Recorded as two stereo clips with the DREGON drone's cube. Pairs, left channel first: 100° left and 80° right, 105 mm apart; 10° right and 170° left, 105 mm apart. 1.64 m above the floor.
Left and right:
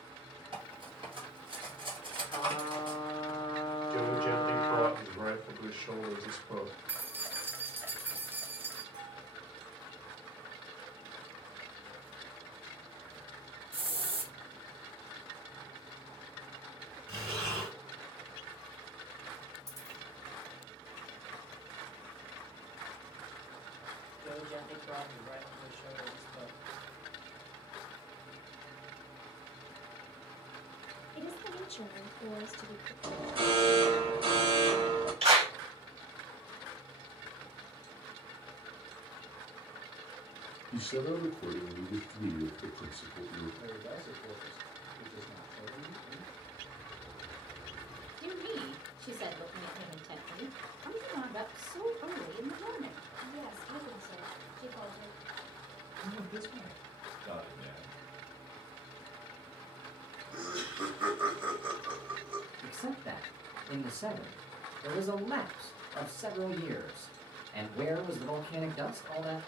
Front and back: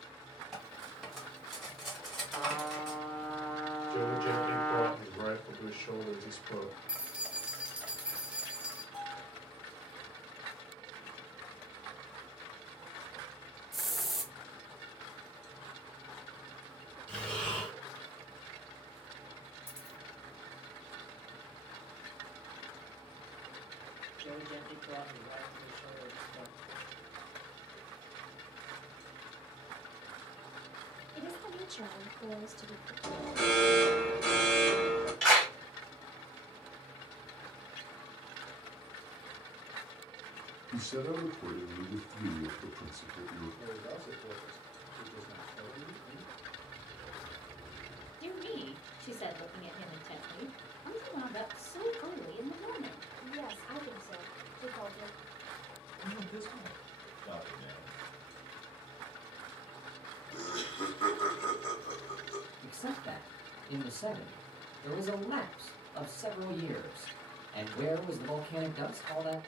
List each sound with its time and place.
0.5 s cutlery clinking: 100° right, 1.4 m
2.3 s a trumpet: 70° left, 0.7 m
3.9 s a man speaking: 45° right, 1.4 m
6.9 s keys jangling: 125° right, 0.5 m
8.9 s a bell: 105° right, 1.8 m
13.7 s a hiss: 100° right, 0.6 m
17.1 s breathing: 85° right, 2 m
19.7 s a dropped coin: 125° right, 1.5 m
24.2 s a man speaking: 160° right, 0.9 m
31.1 s a woman speaking: 85° left, 0.5 m
33.0 s an alarm: 90° right, 1.8 m
35.2 s a clap: 95° right, 1.7 m
40.7 s a man speaking: 115° left, 0.6 m
43.6 s a man speaking: 70° right, 1.6 m
46.3 s a sliding door: 110° right, 1.4 m
48.2 s a woman speaking: 30° right, 0.7 m
53.2 s a woman speaking: 75° right, 1.2 m
56.0 s a man speaking: 35° right, 1.1 m
60.3 s laughter: 40° right, 1.5 m
62.6 s a man speaking: 30° right, 1.6 m